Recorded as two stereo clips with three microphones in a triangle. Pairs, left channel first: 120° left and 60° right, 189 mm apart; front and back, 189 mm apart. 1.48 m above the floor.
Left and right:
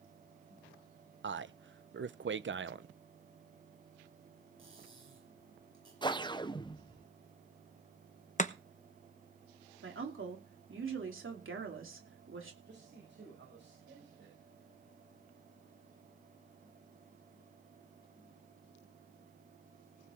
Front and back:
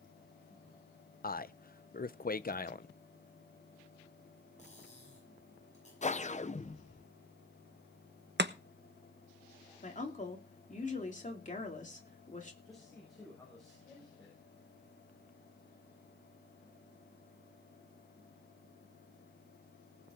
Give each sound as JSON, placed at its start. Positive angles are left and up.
{"t": 1.2, "sound": "a man speaking", "azimuth_deg": -45, "distance_m": 0.8}
{"t": 4.6, "sound": "cutlery clinking", "azimuth_deg": -55, "distance_m": 8.5}
{"t": 6.0, "sound": "a whoosh", "azimuth_deg": 50, "distance_m": 0.7}
{"t": 8.4, "sound": "chopping", "azimuth_deg": 165, "distance_m": 0.8}
{"t": 9.8, "sound": "a woman speaking", "azimuth_deg": -55, "distance_m": 3.0}
{"t": 12.7, "sound": "a man speaking", "azimuth_deg": -75, "distance_m": 7.0}